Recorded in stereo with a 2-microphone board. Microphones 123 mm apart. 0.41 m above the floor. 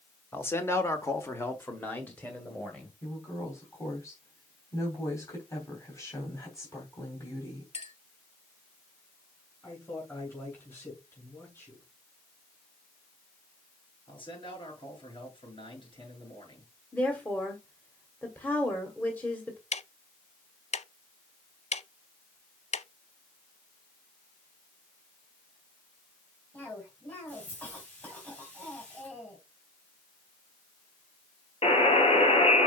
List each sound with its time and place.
0.3 s a man speaking: 15° left (ahead or behind), 1.5 m; by 2.9 s 10° left (ahead or behind), 2.5 m
3.0 s a woman speaking: 25° left (ahead or behind), 3 m
7.7 s a clink: 55° left (ahead or behind), 1.9 m
9.6 s a man speaking: 20° left (ahead or behind), 4.5 m
14.1 s a man speaking: 40° left (ahead or behind), 5.5 m
16.9 s a woman speaking: 15° left (ahead or behind), 1.9 m
19.7 s ticking: 60° left (ahead or behind), 0.5 m
26.5 s a cough: 10° left (ahead or behind), 3.5 m
31.6 s a buzzer: 50° left (ahead or behind), 2.5 m